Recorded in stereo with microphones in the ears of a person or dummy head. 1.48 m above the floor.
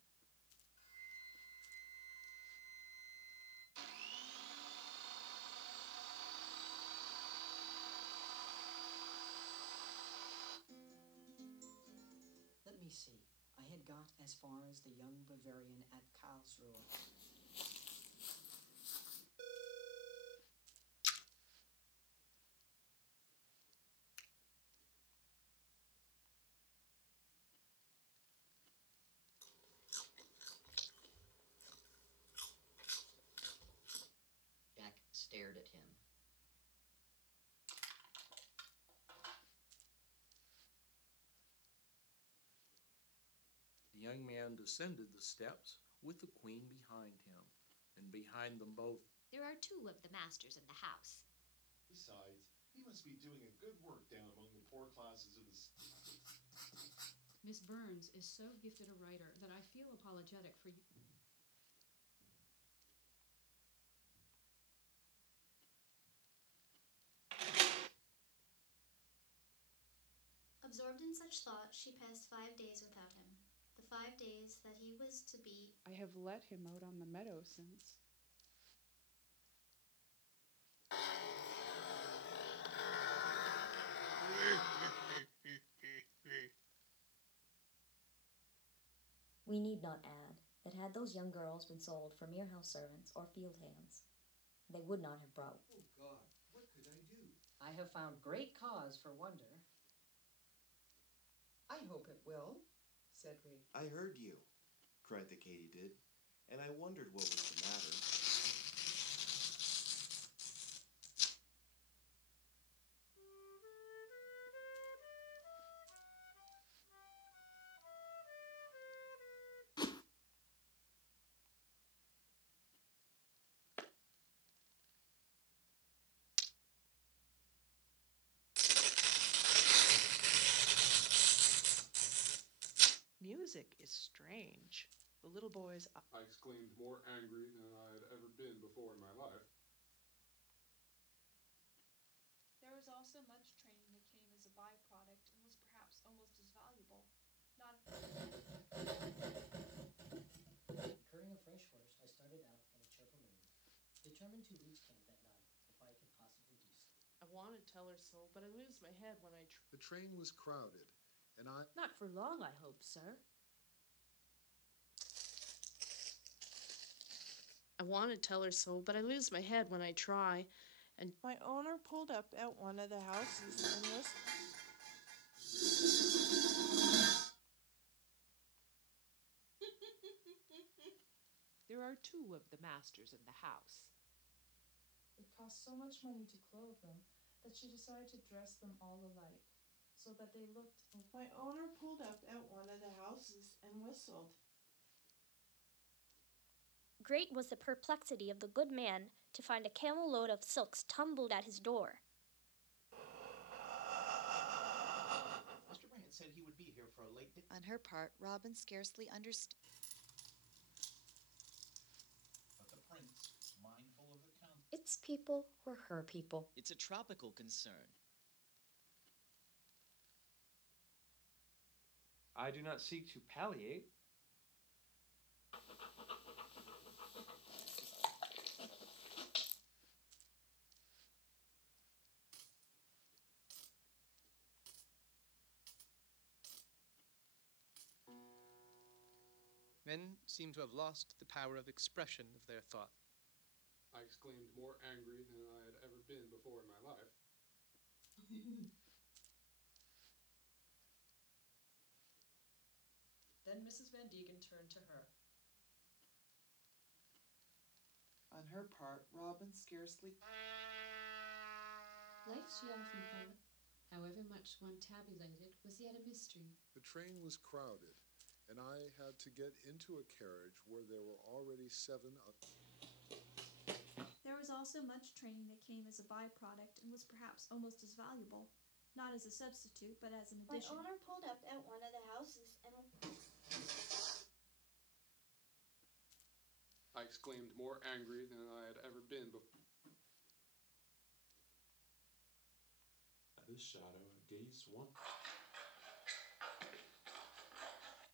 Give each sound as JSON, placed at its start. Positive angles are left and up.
{"t": 0.8, "sound": "a flute", "side_deg": 35, "distance_m": 6.5}
{"t": 3.8, "sound": "a blender", "side_deg": -60, "distance_m": 2.5}
{"t": 10.7, "sound": "a guitar", "side_deg": -15, "distance_m": 5.0}
{"t": 12.7, "sound": "a man speaking", "side_deg": -25, "distance_m": 2.5}
{"t": 16.7, "sound": "footsteps", "side_deg": 15, "distance_m": 1.9}
{"t": 19.4, "sound": "a phone ringing", "side_deg": -50, "distance_m": 2.0}
{"t": 21.0, "sound": "a splash", "side_deg": 60, "distance_m": 0.8}
{"t": 24.2, "sound": "a finger snap", "side_deg": 75, "distance_m": 1.7}
{"t": 29.4, "sound": "chewing", "side_deg": 10, "distance_m": 3.0}
{"t": 34.8, "sound": "a man speaking", "side_deg": -35, "distance_m": 6.0}
{"t": 37.7, "sound": "crushing", "side_deg": -15, "distance_m": 4.5}
{"t": 43.9, "sound": "a man speaking", "side_deg": 55, "distance_m": 1.0}
{"t": 49.3, "sound": "a woman speaking", "side_deg": 65, "distance_m": 1.2}
{"t": 51.9, "sound": "a man speaking", "side_deg": -20, "distance_m": 5.0}
{"t": 55.8, "sound": "writing", "side_deg": 20, "distance_m": 7.5}
{"t": 57.4, "sound": "a woman speaking", "side_deg": 70, "distance_m": 1.3}
{"t": 60.9, "sound": "breathing", "side_deg": -75, "distance_m": 2.5}
{"t": 67.3, "sound": "a door slam", "side_deg": -30, "distance_m": 0.7}
{"t": 70.6, "sound": "a woman speaking", "side_deg": 75, "distance_m": 3.5}
{"t": 75.8, "sound": "a woman speaking", "side_deg": -5, "distance_m": 0.5}
{"t": 80.9, "sound": "a zipper", "side_deg": 60, "distance_m": 0.7}
{"t": 84.2, "sound": "laughter", "side_deg": -40, "distance_m": 0.6}
{"t": 89.5, "sound": "a woman speaking", "side_deg": 25, "distance_m": 1.6}
{"t": 95.7, "sound": "a man speaking", "side_deg": 40, "distance_m": 7.0}
{"t": 97.6, "sound": "a man speaking", "side_deg": -25, "distance_m": 3.0}
{"t": 101.7, "sound": "a woman speaking", "side_deg": 0, "distance_m": 6.0}
{"t": 103.7, "sound": "a man speaking", "side_deg": 45, "distance_m": 1.5}
{"t": 107.2, "sound": "tearing paper", "side_deg": 60, "distance_m": 1.2}
{"t": 113.2, "sound": "a flute", "side_deg": 60, "distance_m": 1.4}
{"t": 119.8, "sound": "a whoosh", "side_deg": 20, "distance_m": 0.7}
{"t": 123.8, "sound": "a clap", "side_deg": 10, "distance_m": 1.7}
{"t": 126.4, "sound": "breaking glass", "side_deg": -55, "distance_m": 3.5}
{"t": 128.6, "sound": "tearing paper", "side_deg": -40, "distance_m": 1.5}
{"t": 133.2, "sound": "a woman speaking", "side_deg": -5, "distance_m": 1.0}
{"t": 136.1, "sound": "a man speaking", "side_deg": 20, "distance_m": 4.0}
{"t": 142.6, "sound": "a woman speaking", "side_deg": 0, "distance_m": 9.0}
{"t": 147.9, "sound": "writing", "side_deg": -15, "distance_m": 6.0}
{"t": 151.0, "sound": "a man speaking", "side_deg": 5, "distance_m": 7.5}
{"t": 157.2, "sound": "a woman speaking", "side_deg": 0, "distance_m": 1.5}
{"t": 159.7, "sound": "a man speaking", "side_deg": 80, "distance_m": 0.9}
{"t": 161.8, "sound": "a woman speaking", "side_deg": -30, "distance_m": 1.5}
{"t": 165.0, "sound": "footsteps", "side_deg": -60, "distance_m": 2.5}
{"t": 167.8, "sound": "a woman speaking", "side_deg": 45, "distance_m": 0.5}
{"t": 171.2, "sound": "a woman speaking", "side_deg": -30, "distance_m": 0.5}
{"t": 173.1, "sound": "dishes clattering", "side_deg": -75, "distance_m": 2.5}
{"t": 179.6, "sound": "laughter", "side_deg": -60, "distance_m": 5.0}
{"t": 181.7, "sound": "a woman speaking", "side_deg": -35, "distance_m": 0.6}
{"t": 185.2, "sound": "a woman speaking", "side_deg": 25, "distance_m": 7.0}
{"t": 191.1, "sound": "a woman speaking", "side_deg": -15, "distance_m": 3.5}
{"t": 197.0, "sound": "a woman speaking", "side_deg": -35, "distance_m": 0.5}
{"t": 202.9, "sound": "breathing", "side_deg": -40, "distance_m": 0.9}
{"t": 205.7, "sound": "a man speaking", "side_deg": -30, "distance_m": 8.0}
{"t": 207.5, "sound": "a woman speaking", "side_deg": -50, "distance_m": 0.5}
{"t": 209.6, "sound": "keys jangling", "side_deg": -85, "distance_m": 4.0}
{"t": 212.6, "sound": "a man speaking", "side_deg": -40, "distance_m": 9.0}
{"t": 214.7, "sound": "a woman speaking", "side_deg": 0, "distance_m": 1.0}
{"t": 216.6, "sound": "a man speaking", "side_deg": -40, "distance_m": 0.7}
{"t": 222.3, "sound": "a man speaking", "side_deg": -10, "distance_m": 1.4}
{"t": 225.5, "sound": "breathing", "side_deg": 30, "distance_m": 1.2}
{"t": 232.3, "sound": "a dropped coin", "side_deg": -45, "distance_m": 5.0}
{"t": 238.1, "sound": "a guitar", "side_deg": 25, "distance_m": 4.5}
{"t": 239.8, "sound": "a man speaking", "side_deg": -65, "distance_m": 0.6}
{"t": 243.9, "sound": "a man speaking", "side_deg": -10, "distance_m": 4.5}
{"t": 248.2, "sound": "a giggle", "side_deg": 30, "distance_m": 6.5}
{"t": 253.4, "sound": "a woman speaking", "side_deg": 75, "distance_m": 3.0}
{"t": 258.3, "sound": "a woman speaking", "side_deg": 10, "distance_m": 3.5}
{"t": 260.2, "sound": "a trumpet", "side_deg": -60, "distance_m": 5.5}
{"t": 262.2, "sound": "a woman speaking", "side_deg": -75, "distance_m": 2.5}
{"t": 266.8, "sound": "a man speaking", "side_deg": -60, "distance_m": 0.7}
{"t": 272.4, "sound": "running footsteps", "side_deg": -30, "distance_m": 2.0}
{"t": 274.2, "sound": "a woman speaking", "side_deg": 60, "distance_m": 1.4}
{"t": 280.5, "sound": "a woman speaking", "side_deg": -20, "distance_m": 6.5}
{"t": 282.9, "sound": "crushing", "side_deg": -45, "distance_m": 5.5}
{"t": 286.9, "sound": "a man speaking", "side_deg": 0, "distance_m": 2.0}
{"t": 289.5, "sound": "tapping", "side_deg": 40, "distance_m": 8.0}
{"t": 293.4, "sound": "a man speaking", "side_deg": 35, "distance_m": 4.5}
{"t": 294.9, "sound": "scissors", "side_deg": -5, "distance_m": 1.4}